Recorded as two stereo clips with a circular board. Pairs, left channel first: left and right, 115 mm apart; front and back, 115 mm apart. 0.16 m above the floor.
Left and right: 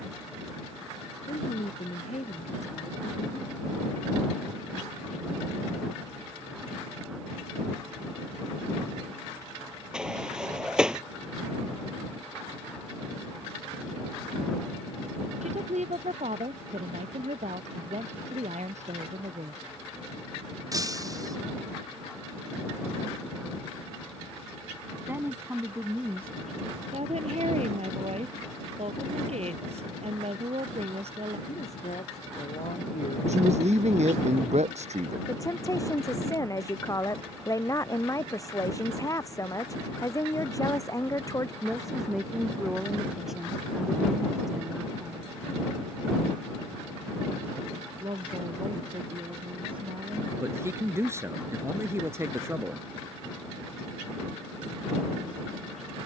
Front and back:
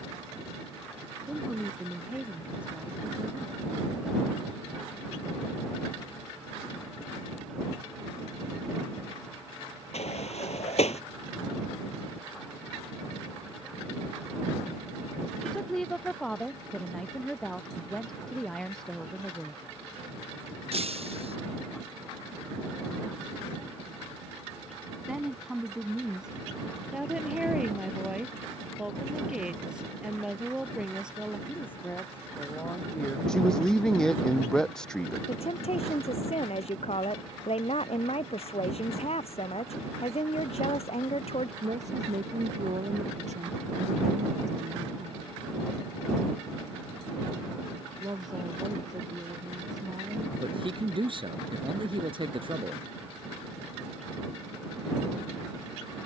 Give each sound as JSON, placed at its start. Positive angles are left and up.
{"t": 1.3, "sound": "a woman speaking", "azimuth_deg": 100}
{"t": 9.9, "sound": "a sliding door", "azimuth_deg": -5}
{"t": 15.4, "sound": "a woman speaking", "azimuth_deg": -85}
{"t": 20.7, "sound": "breaking glass", "azimuth_deg": -150}
{"t": 25.1, "sound": "a woman speaking", "azimuth_deg": -105}
{"t": 26.9, "sound": "a woman speaking", "azimuth_deg": -100}
{"t": 31.5, "sound": "a man speaking", "azimuth_deg": 75}
{"t": 33.3, "sound": "a man speaking", "azimuth_deg": -85}
{"t": 35.3, "sound": "a woman speaking", "azimuth_deg": 30}
{"t": 41.6, "sound": "a woman speaking", "azimuth_deg": 180}
{"t": 48.0, "sound": "a woman speaking", "azimuth_deg": -130}
{"t": 50.4, "sound": "a man speaking", "azimuth_deg": -150}